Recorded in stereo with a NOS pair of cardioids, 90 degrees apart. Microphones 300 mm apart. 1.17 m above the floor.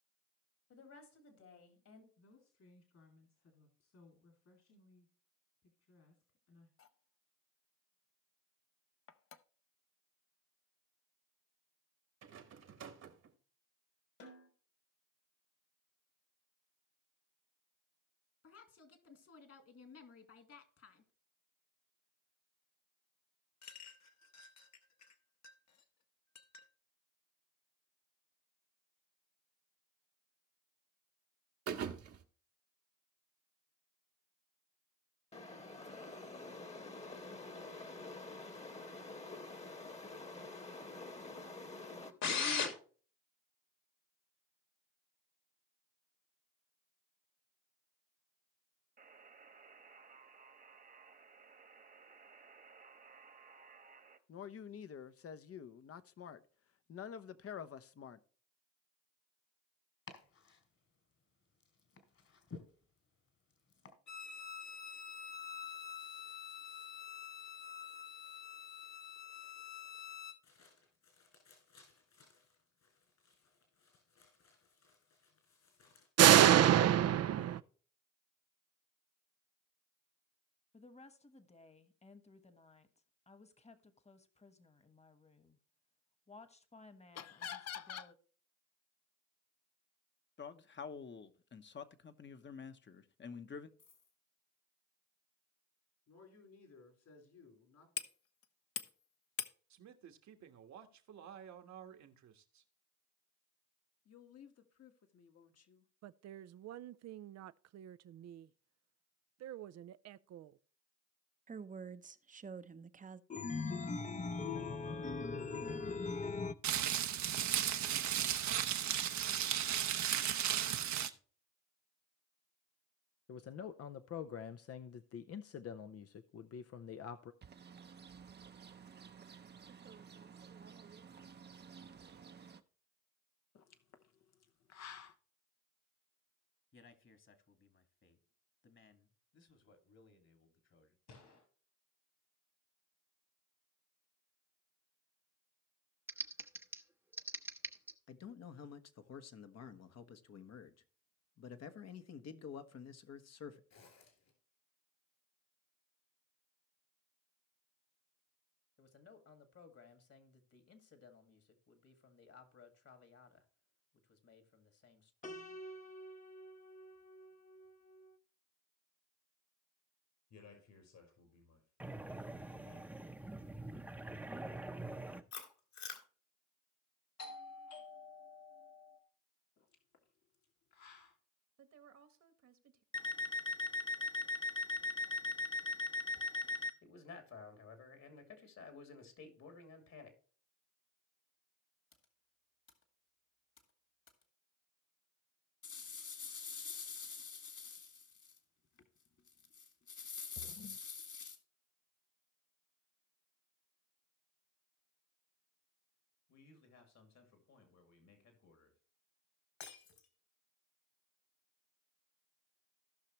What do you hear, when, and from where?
0.7 s a woman speaking: 70° left, 3.5 m
2.2 s a woman speaking: 55° left, 2.5 m
6.8 s cutlery clinking: 50° left, 0.7 m
12.2 s a rattle: 55° right, 1.6 m
14.2 s a snare drum: 70° left, 3.5 m
18.4 s a woman speaking: 55° left, 2.5 m
23.6 s a clink: 65° left, 1.4 m
31.7 s a thud: 55° right, 1.3 m
35.3 s boiling: 20° left, 1.3 m
42.2 s a drill: 65° left, 2.5 m
49.0 s a buzzer: 30° right, 1.2 m
54.3 s a man speaking: 50° left, 0.9 m
60.1 s chopping: 55° left, 2.5 m
64.1 s a violin: 65° left, 1.9 m
70.4 s footsteps: 65° left, 4.5 m
76.2 s a door slam: 55° right, 0.5 m
80.7 s a woman speaking: 20° left, 1.4 m
87.2 s laughter: 60° left, 0.7 m
90.4 s a man speaking: 40° left, 1.1 m
93.8 s a dropped coin: 70° left, 4.5 m
96.1 s a man speaking: 70° left, 4.5 m
98.0 s hammering: 50° left, 0.9 m
99.7 s a man speaking: 65° right, 1.6 m
104.0 s a woman speaking: 55° left, 1.5 m
106.0 s a woman speaking: 65° right, 0.5 m
111.5 s a woman speaking: 25° right, 0.8 m
113.3 s a chime: 25° left, 0.6 m
116.6 s crumpling: 70° right, 1.0 m
123.3 s a man speaking: 55° left, 0.7 m
127.4 s a bird: 35° right, 0.8 m
133.6 s a pop: 60° left, 1.0 m
136.7 s a man speaking: 40° left, 1.8 m
139.3 s a man speaking: 55° left, 2.5 m
141.1 s a gunshot: 70° left, 6 m
146.1 s typing on a keyboard: 5° right, 0.8 m
148.1 s a man speaking: 60° left, 1.2 m
153.7 s a zipper: 65° left, 3.5 m
158.8 s a man speaking: 50° left, 2 m
165.2 s a piano: 25° left, 1.0 m
170.3 s a man speaking: 65° left, 5 m
171.8 s breathing: 5° right, 0.8 m
175.3 s chewing: 70° left, 2.5 m
177.2 s a doorbell: 60° left, 1.7 m
179.6 s a pop: 70° left, 2 m
181.6 s a woman speaking: 65° right, 1.8 m
182.9 s an alarm clock: 15° left, 1.0 m
186.8 s a man speaking: 65° left, 3 m
191.9 s typing on a keyboard: 55° left, 2.5 m
195.6 s a rattle: 50° left, 2 m
200.4 s a splash: 35° left, 0.6 m
206.3 s a man speaking: 60° left, 2.5 m
209.6 s breaking glass: 65° left, 3 m